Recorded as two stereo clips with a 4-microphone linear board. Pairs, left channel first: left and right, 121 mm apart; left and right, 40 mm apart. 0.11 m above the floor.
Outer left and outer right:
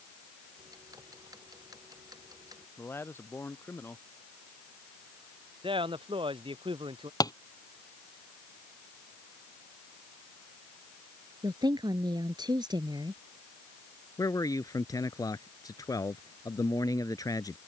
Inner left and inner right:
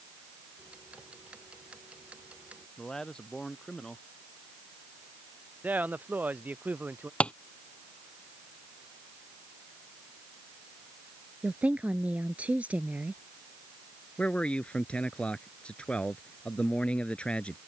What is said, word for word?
The lad is a born criminal. There on the floor is the equivalent to... You'll think on me on Tuesday, Mary. Where were you from ten o'clock to twelve of the morning of the tragedy?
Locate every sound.
0.6 s ticking: 30° right (ahead or behind)
2.8 s a man speaking: 20° left (ahead or behind)
5.6 s a man speaking: 45° right (ahead or behind)
7.2 s tapping: 30° left (ahead or behind)
11.4 s a woman speaking: 35° right (ahead or behind)
14.2 s a man speaking: 30° left (ahead or behind)